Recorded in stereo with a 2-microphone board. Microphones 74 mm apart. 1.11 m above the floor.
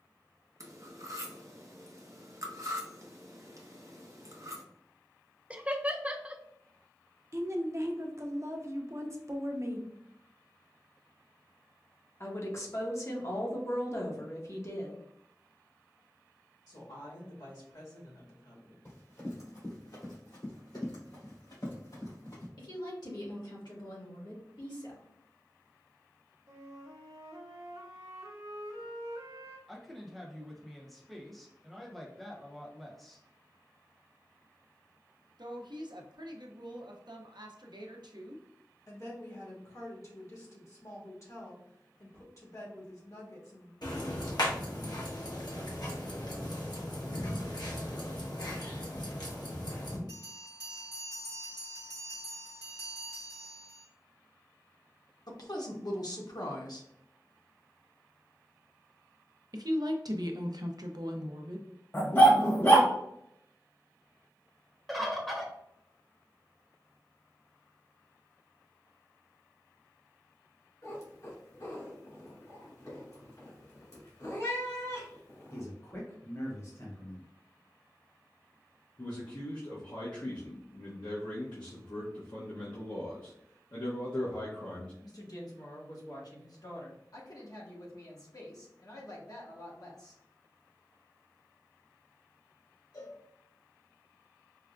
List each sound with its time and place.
0.6 s cutlery clinking: 45° right (ahead or behind), 0.6 m
5.5 s laughter: 15° right (ahead or behind), 0.5 m
7.3 s a woman speaking: 40° right (ahead or behind), 0.6 m
12.2 s a woman speaking: 40° left (ahead or behind), 0.9 m
16.7 s a woman speaking: 65° left (ahead or behind), 1.5 m
18.9 s running footsteps: 40° left (ahead or behind), 1.6 m; by 22.5 s 70° left (ahead or behind), 3 m
22.6 s a woman speaking: 75° left (ahead or behind), 1.6 m
26.5 s a flute: 50° right (ahead or behind), 0.8 m
29.7 s a woman speaking: 5° left (ahead or behind), 1.0 m
35.4 s a woman speaking: 80° right, 0.6 m
38.9 s a woman speaking: 45° left (ahead or behind), 1.2 m
43.8 s ticking: 70° left (ahead or behind), 1.1 m
50.1 s a bell: 65° left (ahead or behind), 1.7 m
55.3 s a woman speaking: 60° left (ahead or behind), 0.9 m
59.5 s a woman speaking: 60° right (ahead or behind), 0.6 m
61.9 s a dog barking: 35° left (ahead or behind), 1.3 m
64.9 s a bird: centre (ahead or behind), 1.0 m
70.8 s a cat meowing: 50° left (ahead or behind), 1.5 m
75.5 s a man speaking: 40° left (ahead or behind), 1.0 m
79.0 s a man speaking: 75° left (ahead or behind), 0.9 m
85.0 s a woman speaking: 65° left (ahead or behind), 1.1 m
87.1 s a woman speaking: 55° left (ahead or behind), 1.1 m
92.9 s a cowbell: 75° left (ahead or behind), 1.7 m